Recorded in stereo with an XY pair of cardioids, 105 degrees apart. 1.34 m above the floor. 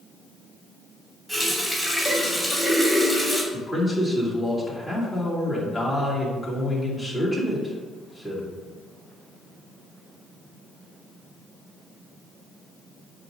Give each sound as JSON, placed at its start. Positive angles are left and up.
{"t": 1.3, "sound": "a running tap", "azimuth_deg": 0, "distance_m": 2.5}
{"t": 3.5, "sound": "a man speaking", "azimuth_deg": 15, "distance_m": 2.5}